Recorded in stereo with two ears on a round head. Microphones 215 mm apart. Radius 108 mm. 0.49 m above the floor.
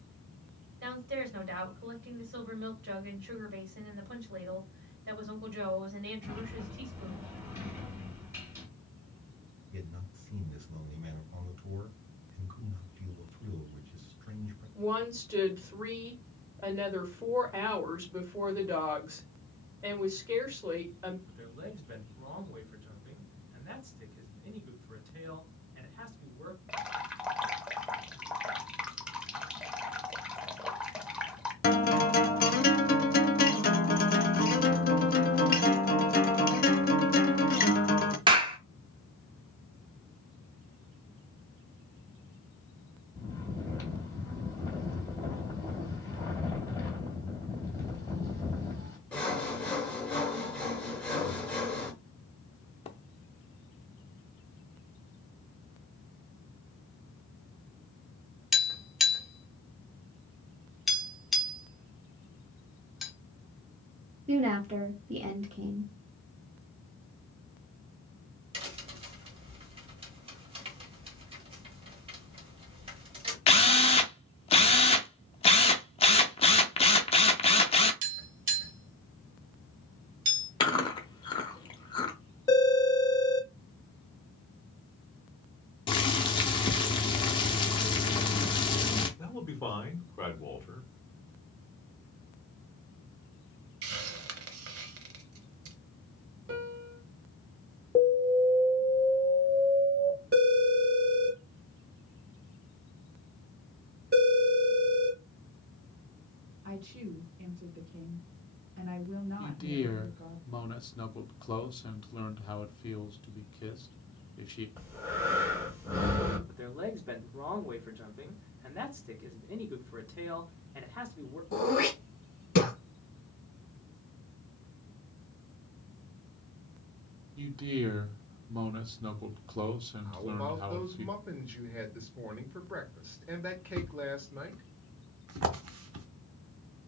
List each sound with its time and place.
0.8 s a woman speaking: 50° right (ahead or behind), 2.5 m
6.2 s a sliding door: 15° right (ahead or behind), 2 m
9.7 s a man speaking: 50° right (ahead or behind), 2.5 m
14.8 s a woman speaking: 10° right (ahead or behind), 1.6 m
21.3 s a man speaking: 50° right (ahead or behind), 2.5 m
26.7 s dripping: 5° right (ahead or behind), 0.6 m
31.6 s a guitar: 40° left (ahead or behind), 0.6 m
38.3 s a clap: 20° right (ahead or behind), 0.6 m
43.1 s snoring: 15° left (ahead or behind), 1.9 m
49.1 s sawing: 5° left (ahead or behind), 2 m
52.9 s a splash: 25° left (ahead or behind), 0.6 m
58.5 s tapping: centre (ahead or behind), 1.0 m
64.3 s a woman speaking: 30° right (ahead or behind), 0.8 m
68.5 s a crack: 25° right (ahead or behind), 1.2 m
73.5 s a drill: 25° left (ahead or behind), 0.5 m
78.0 s tapping: 50° right (ahead or behind), 2.5 m
80.6 s chewing: 20° left (ahead or behind), 0.8 m
82.5 s a phone ringing: 15° left (ahead or behind), 0.7 m
85.9 s boiling: 20° left (ahead or behind), 0.7 m
89.2 s a man speaking: 10° left (ahead or behind), 1.2 m
93.8 s a hiss: 65° right (ahead or behind), 0.6 m
96.5 s a piano: 50° right (ahead or behind), 0.9 m
98.0 s an alarm: 25° left (ahead or behind), 0.9 m
100.3 s a phone ringing: 40° right (ahead or behind), 1.3 m
106.6 s a woman speaking: 45° right (ahead or behind), 1.3 m
109.4 s a man speaking: 20° left (ahead or behind), 0.7 m
114.8 s breathing: 10° right (ahead or behind), 1.7 m
116.5 s a man speaking: 10° right (ahead or behind), 1.2 m
121.5 s throat clearing: 35° left (ahead or behind), 1.2 m
127.4 s a man speaking: 20° right (ahead or behind), 0.8 m
130.1 s a man speaking: 10° right (ahead or behind), 1.3 m
133.8 s a thud: 65° right (ahead or behind), 0.6 m